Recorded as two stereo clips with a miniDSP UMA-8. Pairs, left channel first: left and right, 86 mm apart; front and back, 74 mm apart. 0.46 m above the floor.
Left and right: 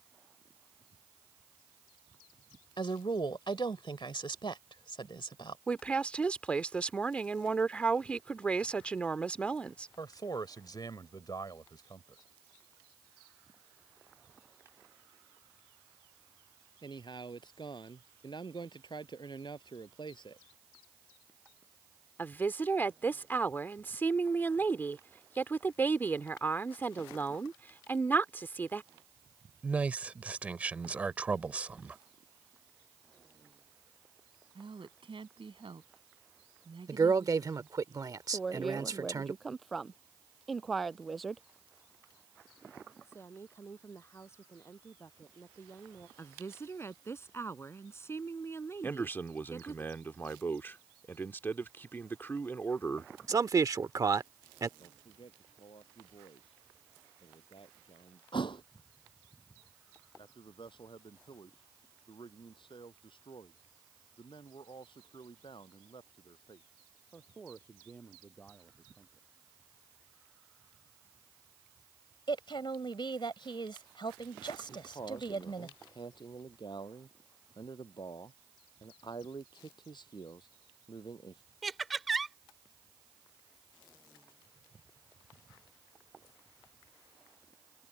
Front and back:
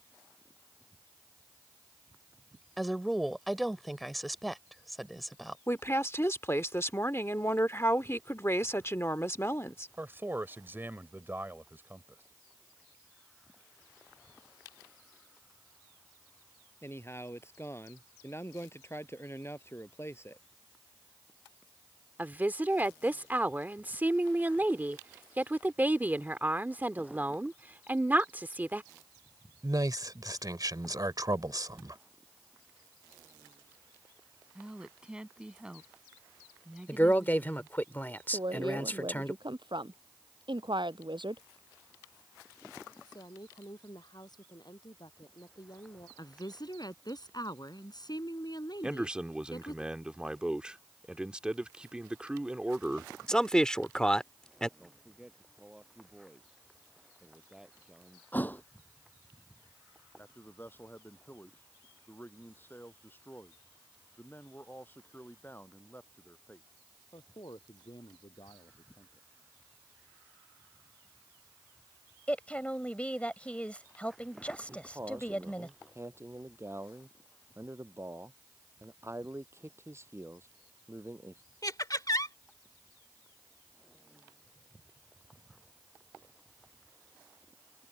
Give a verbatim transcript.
As a rule, I don't think I suspect, said Isabel. We passed his place this morning and wondered how he could raise such enormous melons. Carthoris examined the dial of his compass. Anyhow, it's gone, and I'm going to try to earn enough to replace it. A visitor at this hour, and seemingly a lady, yet with a baby in her arms and alone, and not to see that. Nice distinctions are troublesome. Well, it can't be helped. Negative. The girl gave him a quick glance, Where and Ransford turned to... Where did you come from? Inquired the wizard. Saw me coming from the house with an empty bucket, and that the young man... A visitor at this hour, and seemingly a lady... Anderson was in command of my boat, and instead of keeping the crew in order... Some fish were caught, and... Don't forget to call off you boys. And with that, John... After the vessel had been pillaged, the rigging and sails destroyed, the men were all securely bound and left to their fate. Carthoris examined the dial of his compass. It can only be that he is helping justice to be administered. Panting in the gallery, under the ball, and idly kicked his heels, moving a...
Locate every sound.
2.8 s a woman speaking: 90° left
5.7 s a woman speaking: 25° left
10.0 s a man speaking: 125° left
16.8 s a man speaking: 60° left
22.2 s a woman speaking: 140° left
29.6 s a man speaking: 160° right
34.5 s a woman speaking: 100° right
36.9 s a man speaking: 60° right
38.3 s a woman speaking: straight behind
43.0 s a woman speaking: 30° left
46.2 s a woman speaking: 30° left
48.8 s a man speaking: 120° left
53.3 s a man speaking: 75° right
54.8 s a man speaking: 100° left
58.3 s a thud: 70° left
60.2 s a man speaking: 65° left
67.1 s a man speaking: 15° left
72.3 s a woman speaking: 75° left
74.7 s a man speaking: 125° left
81.6 s laughter: straight ahead